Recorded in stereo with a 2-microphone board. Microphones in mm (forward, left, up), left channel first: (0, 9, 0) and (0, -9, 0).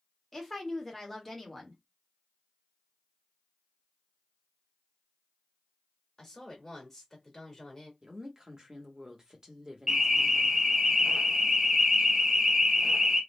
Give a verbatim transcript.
If I knew that I loved anyone. I saw it once, that the Donjon Inn, the only country in the world fit to live in.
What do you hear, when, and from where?
0.3 s a woman speaking: 20° left (ahead or behind), 1.0 m
6.2 s a woman speaking: 20° left (ahead or behind), 1.4 m
8.0 s a woman speaking: 30° right (ahead or behind), 0.9 m
9.9 s an alarm: 20° right (ahead or behind), 0.9 m